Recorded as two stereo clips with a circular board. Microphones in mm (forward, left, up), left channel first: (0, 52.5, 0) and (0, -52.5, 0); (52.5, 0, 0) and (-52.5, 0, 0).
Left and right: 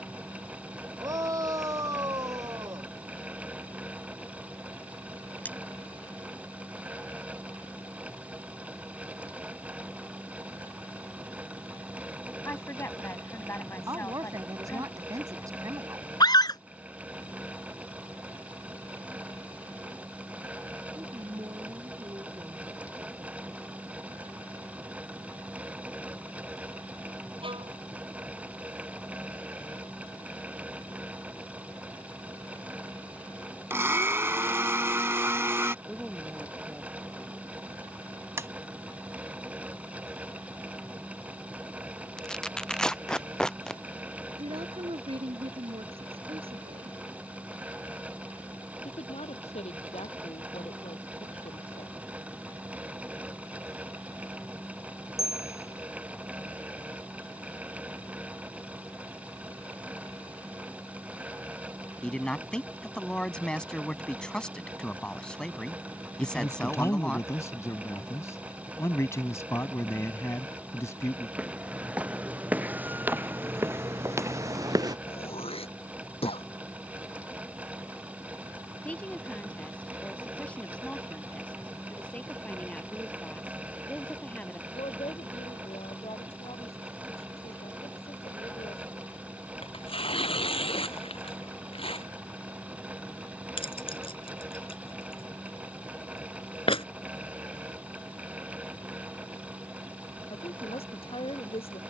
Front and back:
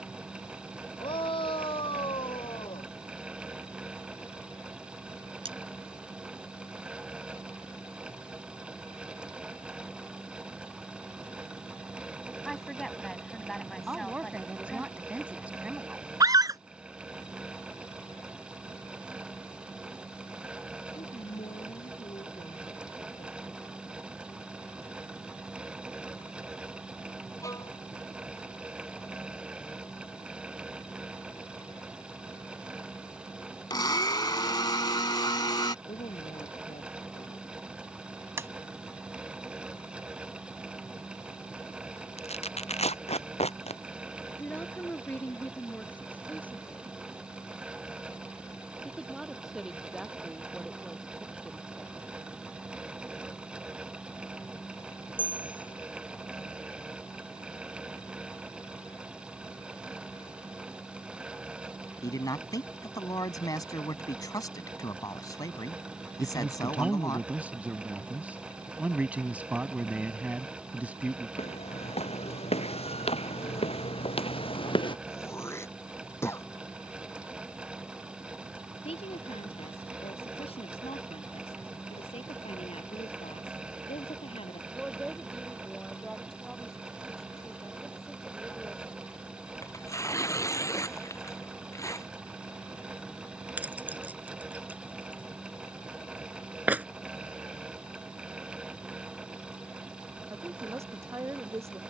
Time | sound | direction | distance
1.0 | a shout | 35° right | ?
5.5 | cutlery clinking | 165° left | ?
12.4 | a woman speaking | 85° left | ?
13.9 | a woman speaking | 110° right | ?
16.2 | a scream | 130° left | ?
20.9 | a woman speaking | 30° right | ?
27.4 | a violin | 60° right | ?
33.7 | a blender | 30° right | ?
35.9 | a woman speaking | straight ahead | ?
38.4 | tapping | 135° right | ?
42.2 | tearing paper | 5° left | ?
44.4 | a woman speaking | 75° right | ?
48.9 | a woman speaking | 95° left | ?
55.2 | a bell | 35° right | ?
62.0 | a man speaking | 15° left | ?
66.2 | a man speaking | 120° left | ?
71.4 | footsteps | 10° right | ?
75.1 | throat clearing | 65° left | ?
78.8 | a woman speaking | 15° left | ?
84.7 | a woman speaking | 90° left | ?
89.5 | tearing paper | 60° left | ?
93.6 | keys jangling | 110° left | ?
100.3 | a woman speaking | 115° left | ?